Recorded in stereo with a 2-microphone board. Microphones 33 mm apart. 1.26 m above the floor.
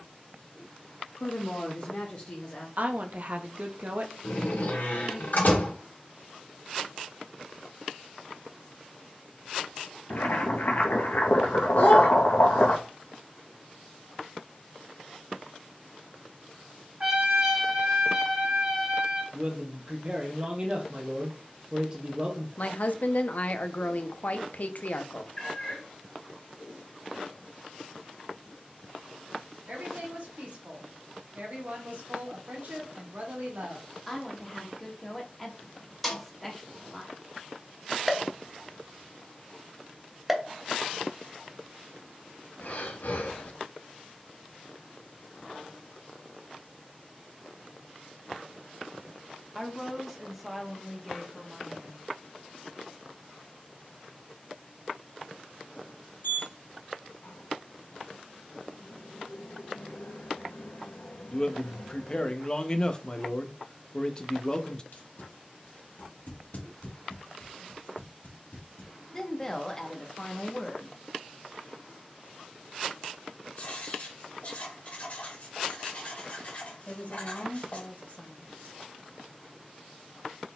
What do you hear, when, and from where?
1.2 s a woman speaking: 55° left (ahead or behind), 0.6 m; by 2.7 s 25° left (ahead or behind), 1.5 m
2.8 s a woman speaking: 55° right (ahead or behind), 0.6 m
4.2 s a door slam: 75° left (ahead or behind), 1.8 m
10.1 s boiling: 65° left (ahead or behind), 0.8 m
11.8 s a child speaking: 70° left (ahead or behind), 1.2 m
17.0 s a trumpet: 25° right (ahead or behind), 1.6 m
19.3 s a man speaking: 30° right (ahead or behind), 0.8 m
22.6 s a woman speaking: 55° left (ahead or behind), 0.6 m
25.4 s a cat meowing: 20° left (ahead or behind), 1.2 m
29.7 s a woman speaking: 65° right (ahead or behind), 1.4 m
34.1 s a woman speaking: centre (ahead or behind), 0.8 m
36.0 s a snare drum: centre (ahead or behind), 2 m
38.1 s a pop: 5° right (ahead or behind), 0.6 m
42.6 s breathing: 65° left (ahead or behind), 0.7 m
49.5 s a woman speaking: centre (ahead or behind), 1.0 m
56.2 s a sliding door: 70° left (ahead or behind), 0.7 m
61.3 s a man speaking: 25° left (ahead or behind), 0.6 m
64.9 s tape being pulled: 70° left (ahead or behind), 1.3 m
69.1 s a woman speaking: 15° left (ahead or behind), 0.9 m
73.6 s writing: 50° left (ahead or behind), 1.6 m
76.8 s a woman speaking: 55° left (ahead or behind), 1.3 m